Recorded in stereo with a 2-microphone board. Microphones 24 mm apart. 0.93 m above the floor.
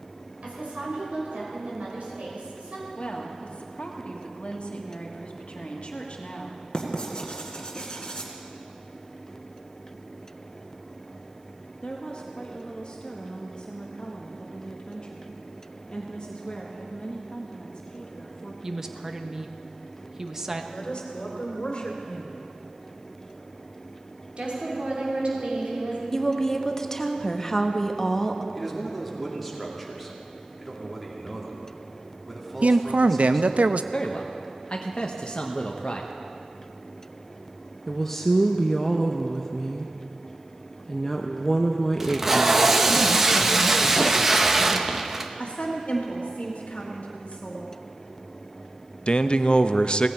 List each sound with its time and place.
0.4 s a woman speaking: 80° right, 4.5 m
3.0 s a woman speaking: 50° left (ahead or behind), 1.7 m
6.7 s writing: 35° left (ahead or behind), 1.8 m
11.8 s a woman speaking: 40° left (ahead or behind), 1.3 m
18.6 s a woman speaking: 15° right (ahead or behind), 0.9 m
20.7 s a woman speaking: 40° left (ahead or behind), 2.5 m
24.4 s a woman speaking: 50° right (ahead or behind), 3 m
26.1 s a woman speaking: 15° left (ahead or behind), 1.2 m
28.5 s a man speaking: 5° left (ahead or behind), 2.5 m
32.6 s a man speaking: 70° right (ahead or behind), 0.5 m
33.9 s a man speaking: 40° left (ahead or behind), 0.9 m
37.9 s a woman speaking: 15° left (ahead or behind), 0.7 m
42.0 s tape being pulled: 10° right (ahead or behind), 0.8 m
45.4 s a woman speaking: 70° left (ahead or behind), 1.6 m
49.1 s a man speaking: 45° left (ahead or behind), 0.5 m